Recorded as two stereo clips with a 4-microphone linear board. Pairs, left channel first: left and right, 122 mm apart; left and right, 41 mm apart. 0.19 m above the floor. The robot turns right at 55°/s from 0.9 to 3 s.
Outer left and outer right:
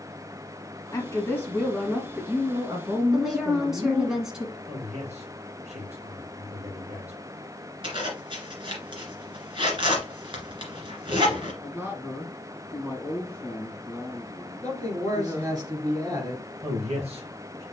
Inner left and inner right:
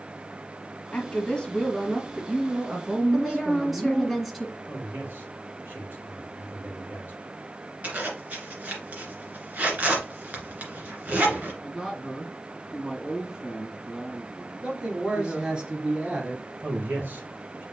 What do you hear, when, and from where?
0.9 s a woman speaking: 125° left, 1.9 m; by 4.1 s 120° right, 1.9 m
3.1 s a woman speaking: 5° right (ahead or behind), 1.6 m
4.7 s a man speaking: 70° right (ahead or behind), 4 m
7.8 s a zipper: 45° right (ahead or behind), 2 m
11.6 s a man speaking: 20° right (ahead or behind), 1.9 m
14.6 s a man speaking: 30° right (ahead or behind), 2.5 m
16.6 s a man speaking: 60° right (ahead or behind), 3.5 m